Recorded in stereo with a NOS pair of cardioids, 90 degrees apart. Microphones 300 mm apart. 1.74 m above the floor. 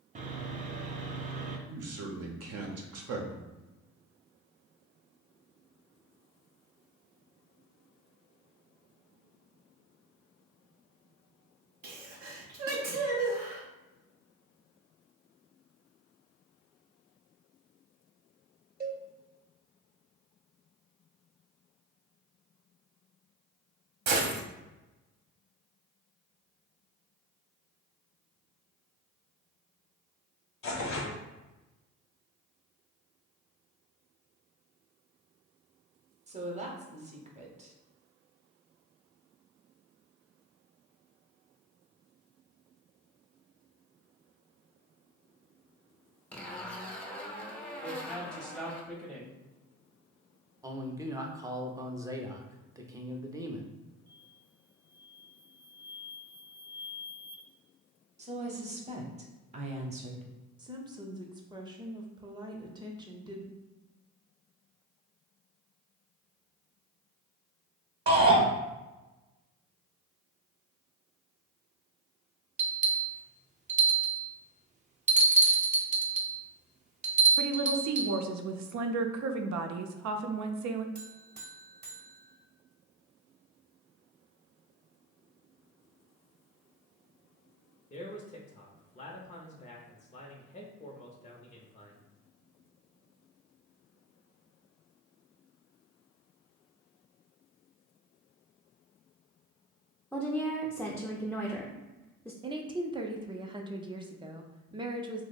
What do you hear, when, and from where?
0.1 s sawing: 25° right, 0.6 m
1.7 s a man speaking: 60° right, 0.7 m
11.8 s a sneeze: 55° right, 0.6 m
18.8 s a cowbell: 30° right, 0.9 m
24.1 s a gunshot: 65° right, 0.8 m
30.6 s tearing paper: 45° left, 0.9 m
36.3 s a woman speaking: 25° right, 0.9 m
46.3 s a zipper: 5° left, 0.6 m
47.8 s a woman speaking: straight ahead, 0.8 m
50.6 s a man speaking: 10° right, 0.6 m
54.1 s an explosion: 30° right, 1.0 m
58.2 s a woman speaking: 25° right, 0.9 m
60.6 s a woman speaking: 15° right, 0.7 m
68.1 s a shout: 45° right, 1.0 m
72.6 s a bell: 25° right, 0.6 m
77.4 s a woman speaking: 65° right, 0.6 m
81.0 s a buzzer: 35° right, 1.0 m
87.9 s a man speaking: 25° left, 0.6 m
100.1 s a woman speaking: 5° left, 0.5 m
102.4 s a woman speaking: 15° right, 0.5 m